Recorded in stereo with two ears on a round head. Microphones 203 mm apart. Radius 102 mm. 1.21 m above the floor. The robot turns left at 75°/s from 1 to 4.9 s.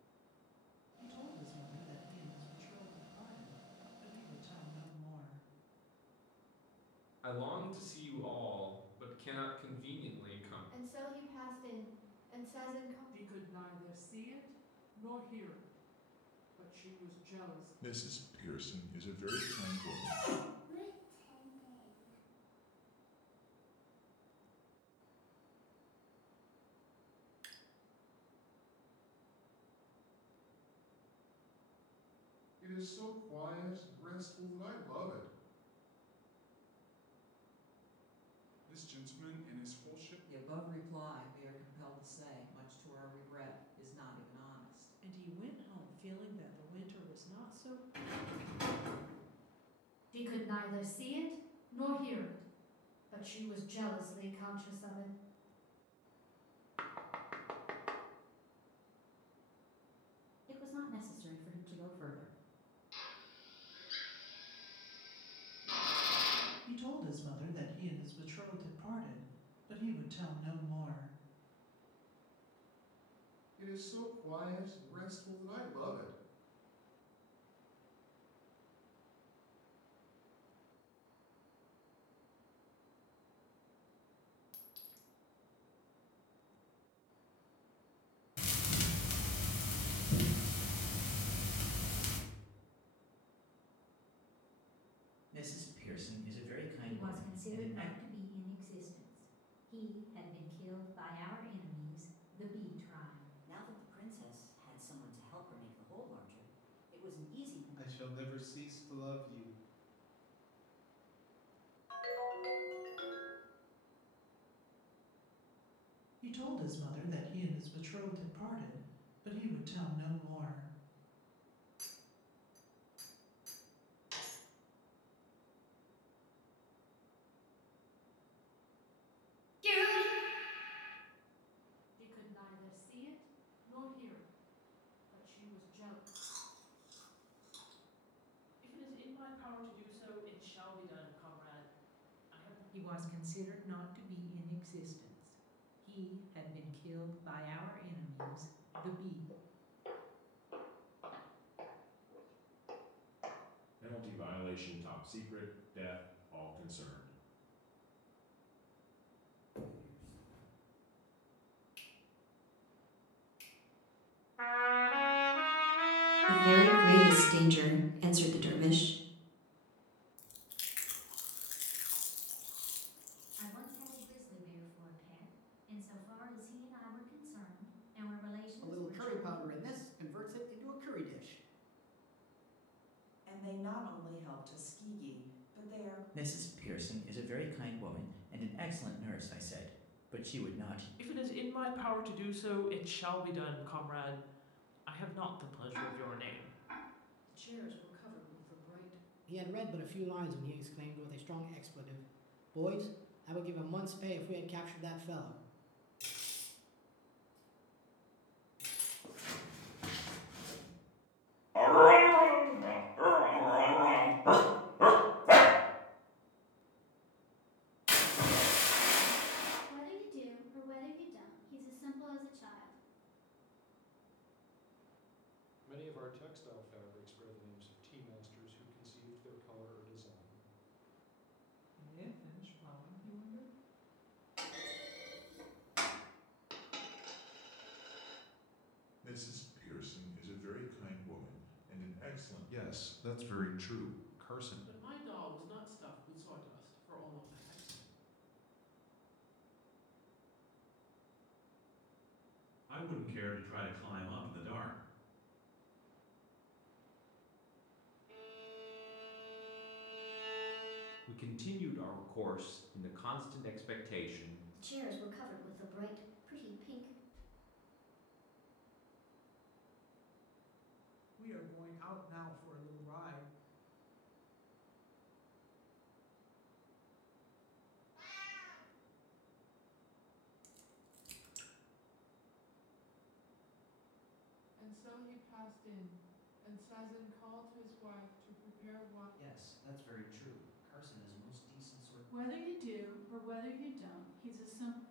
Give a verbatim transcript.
He told his mother that he and his betrothed parted, but he would tell no more. I long to see you all, but cannot conveniently come. And so he passed in, and says in com- He could neither see it nor hear it, but she was jealous. Missus Pearson is a very kind woman. It is so quiet, restful, that I love it. This gentleman and his full ship. The above reply, we are compelled to say, much to our regret, is not even honest. And he went home feeling that the winter was not so. He could neither see it nor hear it, but she was jealously conscious of it. It was not necessary for him to go further. He told his mother that he and his betrothed had parted, but he would tell no more. It is so quiet and restful that I love it. Missus Pearson is a very kind woman. He was considered not to be in existence. He had been killed by our enemies, the Bee tribe. Now that the princess had someone to help her make the hole larger, it was an easy. I shall never cease to love you. He told his mother that he and his betrothed had parted, but he would tell no more. He was considered not to be in existence. He had been killed by our enemies, the Bee. Penalty violation, top secret, death, all concerned. The very greatest danger, answered the dervish. They not only help Tuskegee, but they are... Missus Pearson is a very kind woman and an excellent nurse, I said, but she would not... If it is in my power to do so, it shall be done, comrade. I have not the pleasure of your name. The chairs were covered with a bright... He had read but a few lines when he exclaimed with a strong expletive, "Boys, I would give a month's pay if we had captured that fellow." Many of our textile fabrics bear the names of tea masters who conceived their color or design. May I finish plowing, you wonder? Missus Pearson is a very kind woman and an excellent... Yes, that's very true. Carson. But my doll was not stuffed with sawdust, for all of that. I wouldn't care to try to climb up in the dark. We continued our course in the constant expectation. The chairs were covered with a bright, pretty pink. We are going out now for a little ride. And so he passed in, and Sazin called to his wife to prepare what... Yes, that's very true. Carson is a most decent sort. Whether you do or whether you don't, he's a simple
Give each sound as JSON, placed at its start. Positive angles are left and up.
{"t": 1.0, "sound": "a woman speaking", "azimuth_deg": -85, "distance_m": 2.5}
{"t": 7.2, "sound": "a man speaking", "side_deg": 55, "distance_m": 1.3}
{"t": 10.7, "sound": "a woman speaking", "side_deg": 0, "distance_m": 2.0}
{"t": 13.1, "sound": "a woman speaking", "side_deg": -30, "distance_m": 1.7}
{"t": 17.8, "sound": "a man speaking", "side_deg": 25, "distance_m": 0.6}
{"t": 19.3, "sound": "a cupboard door", "side_deg": 55, "distance_m": 1.2}
{"t": 20.7, "sound": "a child speaking", "side_deg": 5, "distance_m": 1.1}
{"t": 27.4, "sound": "dripping", "side_deg": -60, "distance_m": 0.6}
{"t": 32.6, "sound": "a man speaking", "side_deg": -5, "distance_m": 1.8}
{"t": 38.7, "sound": "a man speaking", "side_deg": -55, "distance_m": 0.9}
{"t": 40.3, "sound": "a woman speaking", "side_deg": -55, "distance_m": 0.9}
{"t": 45.0, "sound": "a woman speaking", "side_deg": -30, "distance_m": 0.6}
{"t": 47.9, "sound": "a rattle", "side_deg": -5, "distance_m": 2.0}
{"t": 50.1, "sound": "a woman speaking", "side_deg": 35, "distance_m": 1.3}
{"t": 56.8, "sound": "knocking", "side_deg": -5, "distance_m": 0.5}
{"t": 60.5, "sound": "a woman speaking", "side_deg": -10, "distance_m": 0.9}
{"t": 62.9, "sound": "a drill", "side_deg": 80, "distance_m": 0.8}
{"t": 66.7, "sound": "a woman speaking", "side_deg": -20, "distance_m": 1.8}
{"t": 73.6, "sound": "a man speaking", "side_deg": -75, "distance_m": 1.5}
{"t": 84.5, "sound": "a clink", "side_deg": 60, "distance_m": 1.2}
{"t": 88.4, "sound": "a thud", "side_deg": 35, "distance_m": 1.2}
{"t": 95.3, "sound": "a man speaking", "side_deg": -85, "distance_m": 1.4}
{"t": 96.9, "sound": "a woman speaking", "side_deg": -10, "distance_m": 1.5}
{"t": 103.5, "sound": "a man speaking", "side_deg": -10, "distance_m": 1.7}
{"t": 107.8, "sound": "a man speaking", "side_deg": 15, "distance_m": 0.8}
{"t": 111.9, "sound": "a ringtone", "side_deg": 20, "distance_m": 2.0}
{"t": 116.2, "sound": "a woman speaking", "side_deg": -40, "distance_m": 1.3}
{"t": 121.8, "sound": "a clink", "side_deg": -15, "distance_m": 2.5}
{"t": 124.1, "sound": "a dropped coin", "side_deg": -15, "distance_m": 2.5}
{"t": 129.6, "sound": "singing", "side_deg": 0, "distance_m": 1.2}
{"t": 132.0, "sound": "a woman speaking", "side_deg": 65, "distance_m": 0.9}
{"t": 136.1, "sound": "chewing", "side_deg": -65, "distance_m": 1.8}
{"t": 138.6, "sound": "a woman speaking", "side_deg": -15, "distance_m": 2.5}
{"t": 142.7, "sound": "a woman speaking", "side_deg": -50, "distance_m": 0.8}
{"t": 148.2, "sound": "footsteps", "side_deg": 40, "distance_m": 1.5}
{"t": 153.8, "sound": "a man speaking", "side_deg": -20, "distance_m": 1.5}
{"t": 159.6, "sound": "a finger snap", "side_deg": 45, "distance_m": 1.7}
{"t": 164.4, "sound": "a trumpet", "side_deg": 10, "distance_m": 1.1}
{"t": 166.3, "sound": "a woman speaking", "side_deg": -70, "distance_m": 1.0}
{"t": 170.2, "sound": "chewing", "side_deg": 50, "distance_m": 0.6}
{"t": 173.3, "sound": "a woman speaking", "side_deg": -25, "distance_m": 2.5}
{"t": 178.6, "sound": "a man speaking", "side_deg": -85, "distance_m": 0.8}
{"t": 183.3, "sound": "a woman speaking", "side_deg": 65, "distance_m": 1.5}
{"t": 186.1, "sound": "a man speaking", "side_deg": -10, "distance_m": 0.7}
{"t": 191.0, "sound": "a woman speaking", "side_deg": 70, "distance_m": 0.7}
{"t": 195.7, "sound": "ticking", "side_deg": -75, "distance_m": 2.0}
{"t": 197.3, "sound": "a woman speaking", "side_deg": 55, "distance_m": 1.4}
{"t": 199.3, "sound": "a man speaking", "side_deg": -30, "distance_m": 0.5}
{"t": 206.0, "sound": "cutlery clinking", "side_deg": 80, "distance_m": 2.0}
{"t": 209.0, "sound": "scissors", "side_deg": 5, "distance_m": 1.4}
{"t": 211.6, "sound": "a dog barking", "side_deg": 10, "distance_m": 0.8}
{"t": 217.9, "sound": "a splash", "side_deg": 40, "distance_m": 1.5}
{"t": 219.7, "sound": "a woman speaking", "side_deg": 50, "distance_m": 1.2}
{"t": 225.7, "sound": "a man speaking", "side_deg": 0, "distance_m": 0.9}
{"t": 231.8, "sound": "a woman speaking", "side_deg": -10, "distance_m": 1.2}
{"t": 234.4, "sound": "a clunk", "side_deg": -5, "distance_m": 1.8}
{"t": 236.5, "sound": "a dropped coin", "side_deg": -20, "distance_m": 1.0}
{"t": 239.0, "sound": "a man speaking", "side_deg": 10, "distance_m": 1.3}
{"t": 242.5, "sound": "a man speaking", "side_deg": 70, "distance_m": 0.7}
{"t": 244.7, "sound": "a woman speaking", "side_deg": 55, "distance_m": 1.4}
{"t": 247.2, "sound": "scissors", "side_deg": -10, "distance_m": 2.5}
{"t": 252.7, "sound": "a man speaking", "side_deg": -45, "distance_m": 1.3}
{"t": 258.1, "sound": "a violin", "side_deg": -30, "distance_m": 0.6}
{"t": 261.1, "sound": "a man speaking", "side_deg": 60, "distance_m": 0.6}
{"t": 264.5, "sound": "a woman speaking", "side_deg": -65, "distance_m": 1.5}
{"t": 267.1, "sound": "a whoosh", "side_deg": -75, "distance_m": 1.9}
{"t": 271.2, "sound": "a woman speaking", "side_deg": 75, "distance_m": 1.0}
{"t": 277.9, "sound": "a cat meowing", "side_deg": 20, "distance_m": 1.1}
{"t": 280.4, "sound": "a crack", "side_deg": -25, "distance_m": 0.6}
{"t": 284.6, "sound": "a woman speaking", "side_deg": -35, "distance_m": 2.0}
{"t": 289.2, "sound": "a man speaking", "side_deg": 75, "distance_m": 1.7}
{"t": 292.1, "sound": "a woman speaking", "side_deg": -75, "distance_m": 1.7}